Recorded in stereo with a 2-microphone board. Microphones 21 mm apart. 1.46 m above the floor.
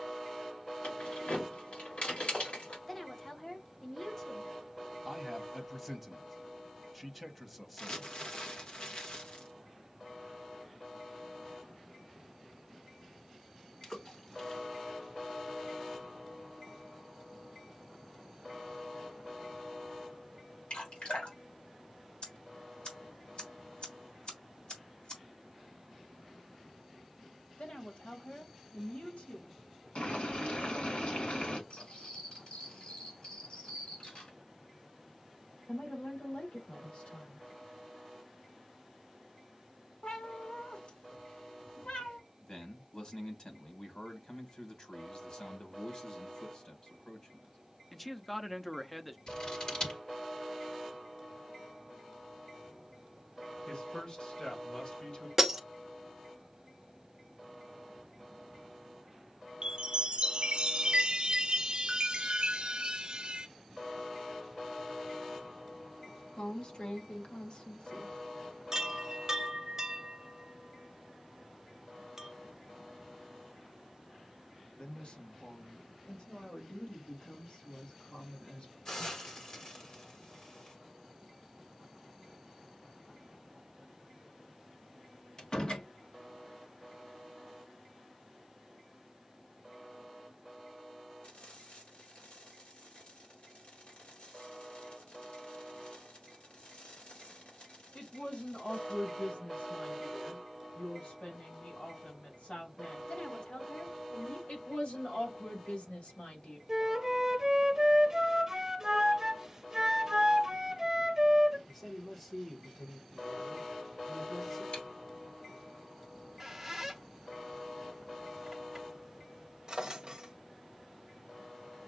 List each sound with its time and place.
0.8 s keys jangling: 75° left (ahead or behind), 2.5 m
2.9 s a woman speaking: 15° left (ahead or behind), 1.2 m
5.0 s a man speaking: centre (ahead or behind), 1.1 m
7.8 s crumpling: 50° left (ahead or behind), 0.9 m
13.8 s a splash: 30° left (ahead or behind), 2.0 m
20.7 s dripping: 60° left (ahead or behind), 3 m
22.2 s ticking: 50° left (ahead or behind), 3 m
27.6 s a woman speaking: 85° left, 1.8 m
29.9 s boiling: 65° left (ahead or behind), 1.6 m
31.7 s cutlery clinking: 50° left (ahead or behind), 3.5 m
35.7 s a woman speaking: 70° left (ahead or behind), 3.5 m
40.0 s a cat meowing: 65° left (ahead or behind), 1.8 m
42.4 s a man speaking: 35° left (ahead or behind), 1.7 m
47.9 s a man speaking: 10° left (ahead or behind), 0.5 m
49.3 s scissors: 35° left (ahead or behind), 1.7 m
53.7 s a man speaking: 40° left (ahead or behind), 1.9 m
55.4 s breaking glass: 15° right (ahead or behind), 0.8 m
59.6 s a chime: 50° right (ahead or behind), 0.5 m
66.4 s a woman speaking: 40° left (ahead or behind), 0.9 m
68.7 s a chime: 25° right (ahead or behind), 0.7 m
74.8 s a man speaking: 55° left (ahead or behind), 1.2 m
76.1 s a woman speaking: 50° left (ahead or behind), 3 m
78.8 s a hiss: 30° left (ahead or behind), 1.6 m
85.4 s a door slam: 40° left (ahead or behind), 1.2 m
91.2 s frying: 60° left (ahead or behind), 3.5 m
97.9 s a woman speaking: 75° left (ahead or behind), 4 m
103.1 s a woman speaking: 50° left (ahead or behind), 1.8 m
104.5 s a woman speaking: 65° left (ahead or behind), 3 m
106.7 s a flute: 15° right (ahead or behind), 0.9 m
111.7 s a man speaking: 25° left (ahead or behind), 1.1 m
114.7 s chewing: 65° left (ahead or behind), 1.8 m
116.1 s a squeak: 15° right (ahead or behind), 1.0 m
119.7 s a drawer: 40° right (ahead or behind), 1.1 m